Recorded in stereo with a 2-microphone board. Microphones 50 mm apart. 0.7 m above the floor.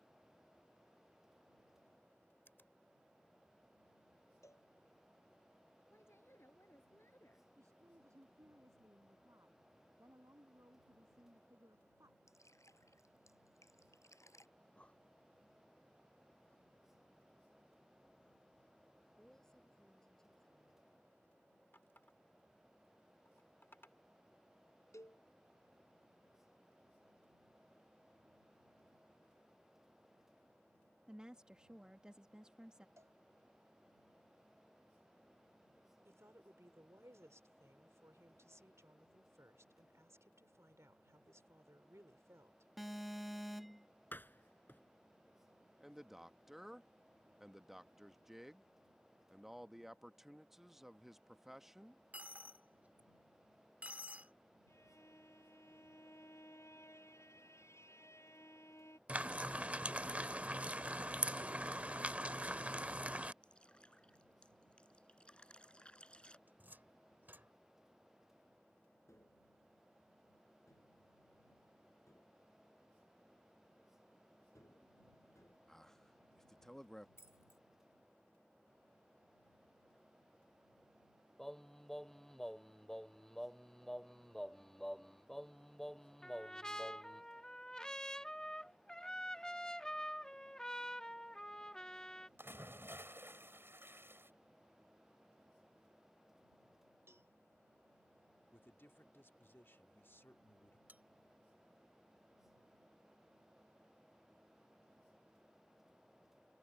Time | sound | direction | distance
2.5 | a finger snap | 50° left (ahead or behind) | ?
4.4 | a cowbell | 85° left | ?
5.9 | a woman speaking | 60° left (ahead or behind) | ?
7.6 | a woman speaking | 80° right | ?
12.3 | dripping | 85° left | ?
14.6 | breathing | 25° left (ahead or behind) | ?
19.2 | a woman speaking | 15° left (ahead or behind) | ?
21.7 | a running tap | 45° left (ahead or behind) | ?
24.9 | a cowbell | 85° left | ?
31.1 | a woman speaking | 15° right (ahead or behind) | ?
33.0 | a cowbell | 80° right | ?
36.0 | a woman speaking | 70° right (ahead or behind) | ?
42.8 | an alarm | centre (ahead or behind) | ?
44.1 | a door slam | 45° left (ahead or behind) | ?
45.8 | a man speaking | 5° right (ahead or behind) | ?
52.1 | a dropped coin | 35° right (ahead or behind) | ?
54.7 | a violin | 70° left (ahead or behind) | ?
59.1 | frying | 25° right (ahead or behind) | ?
63.4 | dripping | 25° left (ahead or behind) | ?
66.5 | a cupboard door | 45° right (ahead or behind) | ?
69.1 | tapping | 85° left | ?
75.7 | a man speaking | 10° left (ahead or behind) | ?
77.2 | keys jangling | 70° left (ahead or behind) | ?
81.4 | singing | 10° left (ahead or behind) | ?
86.2 | a trumpet | 10° left (ahead or behind) | ?
92.4 | a splash | 50° right (ahead or behind) | ?
97.1 | a cowbell | 55° right (ahead or behind) | ?
98.5 | a man speaking | 45° left (ahead or behind) | ?
100.9 | a bell | 35° right (ahead or behind) | ?